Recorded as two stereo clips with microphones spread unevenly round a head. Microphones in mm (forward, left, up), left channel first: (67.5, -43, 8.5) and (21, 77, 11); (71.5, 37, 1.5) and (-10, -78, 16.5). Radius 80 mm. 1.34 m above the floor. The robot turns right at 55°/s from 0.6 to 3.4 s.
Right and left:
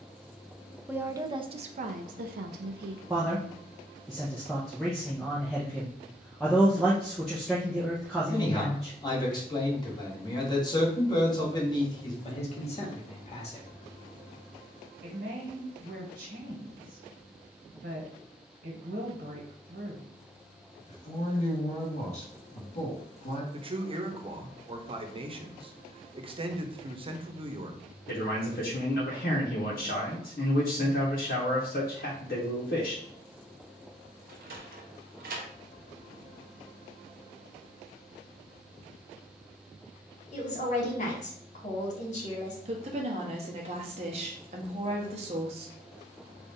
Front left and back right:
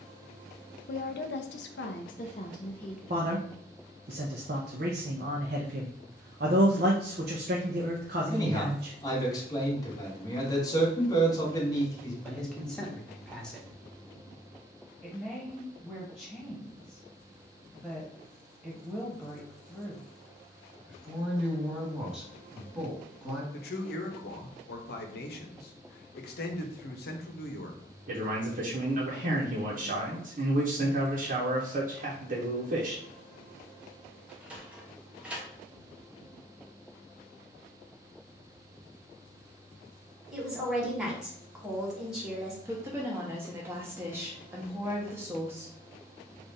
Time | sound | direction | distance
0.9 | a woman speaking | 30° left | 0.6 m
3.1 | a man speaking | 175° right | 0.6 m
8.3 | a man speaking | 10° right | 1.5 m
12.2 | a man speaking | 30° right | 1.5 m
15.0 | a woman speaking | 140° left | 1.4 m
20.9 | a man speaking | 40° right | 2 m
23.5 | a man speaking | 65° left | 0.8 m
28.1 | a man speaking | 95° right | 0.9 m
34.3 | a sliding door | 150° left | 0.6 m
40.3 | a woman speaking | 40° right | 1.9 m
42.6 | a woman speaking | 155° left | 0.9 m